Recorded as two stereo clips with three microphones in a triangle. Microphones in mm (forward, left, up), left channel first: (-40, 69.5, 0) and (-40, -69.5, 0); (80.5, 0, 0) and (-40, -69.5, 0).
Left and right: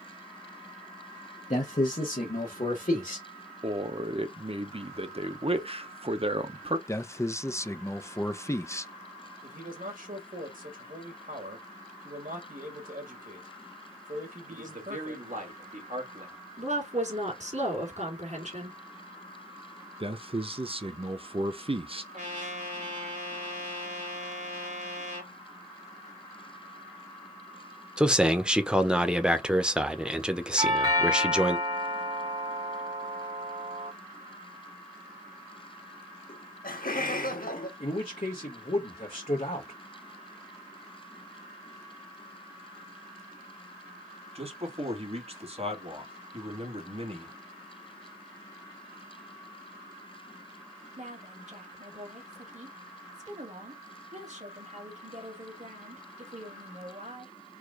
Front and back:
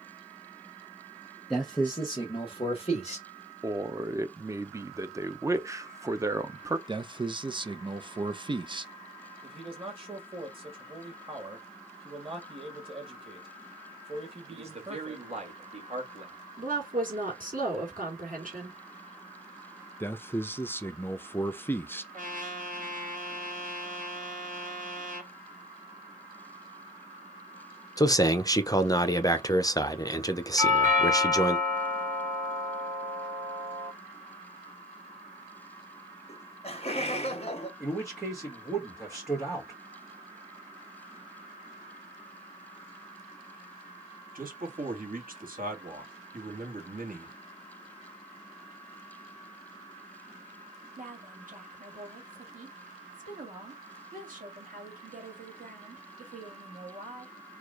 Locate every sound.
1.5 s a man speaking: 120° left, 1.1 m; by 3.3 s 65° left, 1.8 m
3.6 s a man speaking: 90° right, 0.6 m
6.9 s a man speaking: 160° left, 0.6 m
9.4 s a man speaking: 100° right, 2 m
14.5 s a man speaking: 110° right, 2.5 m
16.6 s a woman speaking: 130° right, 3 m
20.0 s a man speaking: 45° right, 0.5 m
22.1 s a trumpet: 125° right, 2.5 m
28.0 s a man speaking: 15° right, 0.7 m
30.6 s a doorbell: 145° right, 2.0 m
36.3 s laughter: 75° left, 1.3 m
37.8 s a man speaking: 125° left, 1.4 m
44.4 s a man speaking: 135° right, 2 m
51.0 s a woman speaking: 130° right, 2.5 m